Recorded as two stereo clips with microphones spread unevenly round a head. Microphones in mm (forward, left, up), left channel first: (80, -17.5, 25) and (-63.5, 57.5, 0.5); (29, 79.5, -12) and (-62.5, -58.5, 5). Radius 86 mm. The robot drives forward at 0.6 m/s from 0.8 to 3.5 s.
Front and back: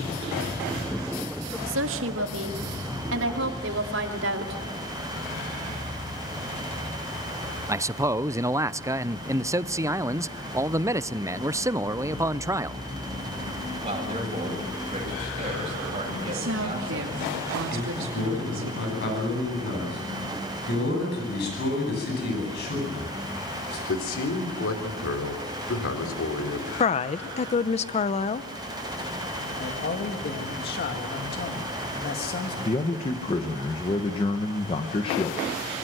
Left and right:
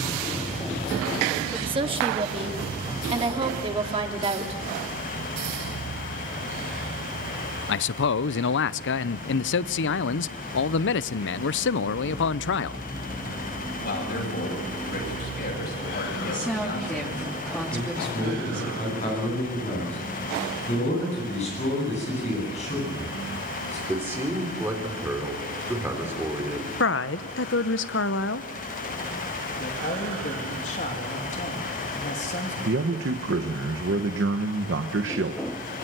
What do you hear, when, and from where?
1.7 s a woman speaking: 175° left, 1.6 m; by 4.6 s straight behind, 2.5 m
7.7 s a man speaking: 80° left, 0.5 m
13.8 s a man speaking: 90° left, 9 m
16.2 s a woman speaking: 145° left, 2.5 m
17.7 s a man speaking: straight ahead, 10 m
23.9 s a man speaking: 45° right, 3.5 m
26.8 s a woman speaking: 25° left, 0.9 m
29.6 s a man speaking: 5° left, 3 m
32.6 s a man speaking: 90° right, 1.3 m